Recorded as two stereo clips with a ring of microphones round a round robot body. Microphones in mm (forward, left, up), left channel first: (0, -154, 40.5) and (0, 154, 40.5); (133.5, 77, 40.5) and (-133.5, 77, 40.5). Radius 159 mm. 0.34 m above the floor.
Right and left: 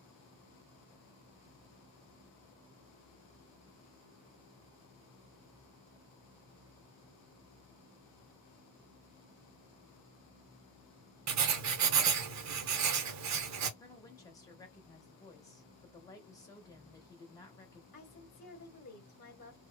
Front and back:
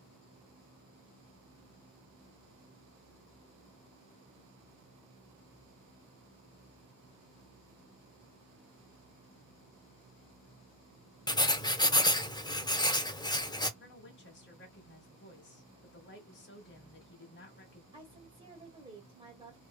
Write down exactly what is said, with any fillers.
Colonel Winchester recognized the voice, but the light was so dim that he did not recognize. I sincerely believed my love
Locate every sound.
11.3 s writing: 75° left, 0.7 m
13.8 s a woman speaking: 15° right, 1.2 m
17.9 s a woman speaking: 115° right, 1.2 m